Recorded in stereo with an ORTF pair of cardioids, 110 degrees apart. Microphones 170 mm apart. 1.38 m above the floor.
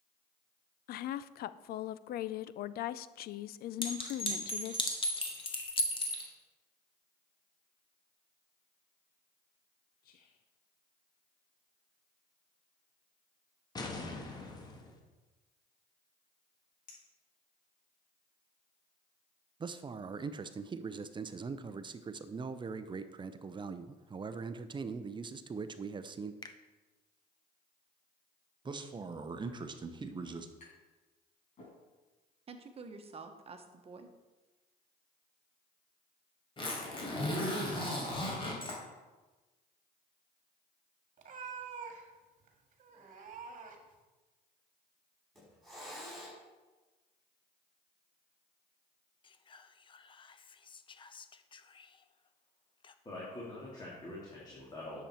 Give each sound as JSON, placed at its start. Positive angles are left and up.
{"t": 0.9, "sound": "a woman speaking", "azimuth_deg": 65, "distance_m": 0.5}
{"t": 3.8, "sound": "a clink", "azimuth_deg": 30, "distance_m": 1.8}
{"t": 10.0, "sound": "whispering", "azimuth_deg": 60, "distance_m": 0.8}
{"t": 13.8, "sound": "an explosion", "azimuth_deg": 25, "distance_m": 1.5}
{"t": 16.9, "sound": "a clink", "azimuth_deg": 50, "distance_m": 3.0}
{"t": 19.6, "sound": "a man speaking", "azimuth_deg": -30, "distance_m": 0.6}
{"t": 26.4, "sound": "a finger snap", "azimuth_deg": 25, "distance_m": 0.8}
{"t": 28.6, "sound": "a man speaking", "azimuth_deg": -25, "distance_m": 1.0}
{"t": 30.6, "sound": "tapping", "azimuth_deg": 45, "distance_m": 5.5}
{"t": 32.5, "sound": "a woman speaking", "azimuth_deg": -35, "distance_m": 1.3}
{"t": 36.6, "sound": "a zipper", "azimuth_deg": 30, "distance_m": 3.0}
{"t": 41.2, "sound": "a cat meowing", "azimuth_deg": -50, "distance_m": 1.7}
{"t": 45.4, "sound": "a hiss", "azimuth_deg": 0, "distance_m": 5.0}
{"t": 49.2, "sound": "whispering", "azimuth_deg": 30, "distance_m": 0.8}
{"t": 53.0, "sound": "a man speaking", "azimuth_deg": 25, "distance_m": 2.5}